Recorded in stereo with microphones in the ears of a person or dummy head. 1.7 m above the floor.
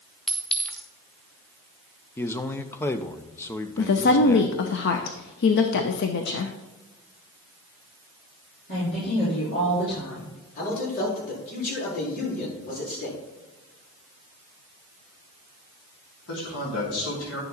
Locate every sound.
0.3 s a clink: 10° left (ahead or behind), 1.2 m
2.2 s a man speaking: 15° left (ahead or behind), 0.7 m
3.8 s a woman speaking: 55° left (ahead or behind), 0.8 m
8.7 s a woman speaking: 50° left (ahead or behind), 4 m
10.6 s a man speaking: 45° left (ahead or behind), 4.5 m
16.3 s a man speaking: 80° left, 3.5 m